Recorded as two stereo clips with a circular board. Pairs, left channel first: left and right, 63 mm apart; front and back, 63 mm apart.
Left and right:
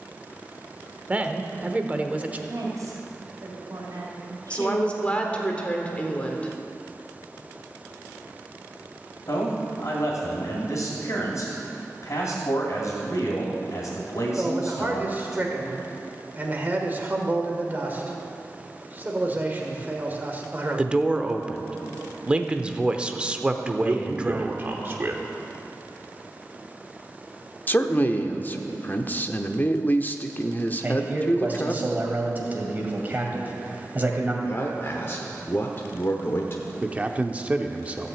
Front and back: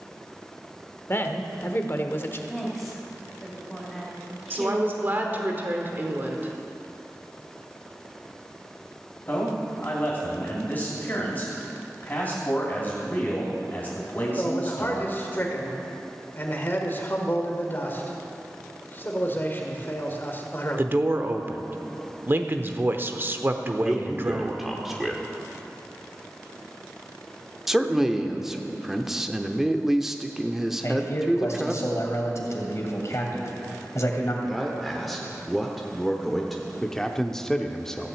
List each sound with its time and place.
1.1 s a woman speaking: 30° right, 1.0 m
2.5 s a woman speaking: 90° right, 3 m
4.5 s a woman speaking: 145° left, 1.1 m
9.3 s a man speaking: 55° left, 2.5 m
14.4 s a man speaking: 40° right, 1.8 m
20.8 s a man speaking: 155° right, 0.9 m
23.8 s a man speaking: 95° right, 0.9 m
27.7 s a man speaking: 100° left, 0.8 m
30.8 s a man speaking: 30° right, 2 m
34.4 s a man speaking: 85° left, 0.9 m
36.8 s a man speaking: 70° right, 0.8 m